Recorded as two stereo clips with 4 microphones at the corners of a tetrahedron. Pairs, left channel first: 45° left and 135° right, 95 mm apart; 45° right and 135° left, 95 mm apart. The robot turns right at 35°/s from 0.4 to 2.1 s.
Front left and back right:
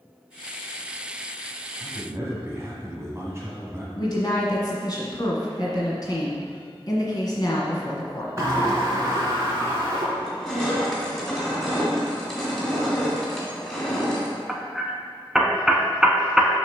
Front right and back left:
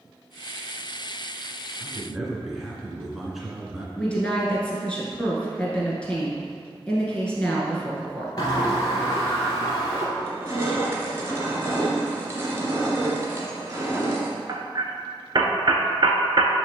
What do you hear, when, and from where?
1.8 s a man speaking: 150° right, 1.7 m; by 3.9 s 140° right, 1.7 m
4.0 s a woman speaking: 30° left, 1.5 m
8.4 s a sliding door: 80° right, 2.5 m
10.2 s crushing: 125° left, 1.8 m
14.5 s hammering: 140° left, 0.7 m